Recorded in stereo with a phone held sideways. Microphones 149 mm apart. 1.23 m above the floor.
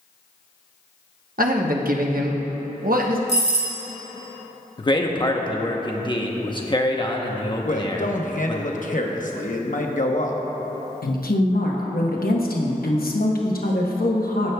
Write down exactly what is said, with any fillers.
I haven't been giving him. What is. The greater part of the work, indeed, was carried on in the open well, air. Don't handle it carelessly, it might go up. And King Mark rode against him and smote each other full hard.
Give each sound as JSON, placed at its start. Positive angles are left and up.
{"t": 1.4, "sound": "a man speaking", "side_deg": -75, "distance_m": 1.0}
{"t": 3.3, "sound": "a doorbell", "side_deg": 50, "distance_m": 1.4}
{"t": 4.8, "sound": "a man speaking", "side_deg": 30, "distance_m": 0.8}
{"t": 7.7, "sound": "a man speaking", "side_deg": 60, "distance_m": 0.9}
{"t": 11.0, "sound": "a woman speaking", "side_deg": 80, "distance_m": 1.0}